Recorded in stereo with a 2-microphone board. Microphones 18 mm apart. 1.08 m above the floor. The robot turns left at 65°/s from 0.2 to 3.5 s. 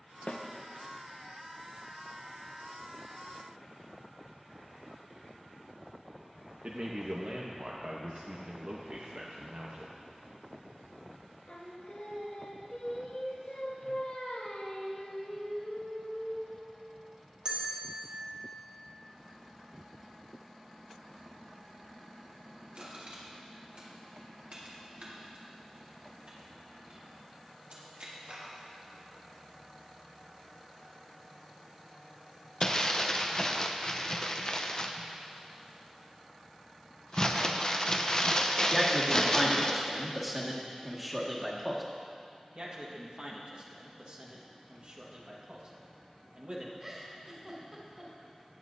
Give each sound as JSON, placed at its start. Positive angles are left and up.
{"t": 0.3, "sound": "a snare drum", "side_deg": 60, "distance_m": 0.6}
{"t": 6.6, "sound": "a man speaking", "side_deg": -85, "distance_m": 0.7}
{"t": 11.5, "sound": "singing", "side_deg": 65, "distance_m": 1.0}
{"t": 17.4, "sound": "a bell", "side_deg": -45, "distance_m": 1.9}
{"t": 22.8, "sound": "crushing", "side_deg": -60, "distance_m": 2.0}
{"t": 28.3, "sound": "a clap", "side_deg": -65, "distance_m": 4.0}
{"t": 32.6, "sound": "crumpling", "side_deg": 35, "distance_m": 0.6}
{"t": 38.7, "sound": "a man speaking", "side_deg": 0, "distance_m": 1.6}
{"t": 42.5, "sound": "a man speaking", "side_deg": -45, "distance_m": 1.2}
{"t": 46.8, "sound": "a giggle", "side_deg": -20, "distance_m": 2.0}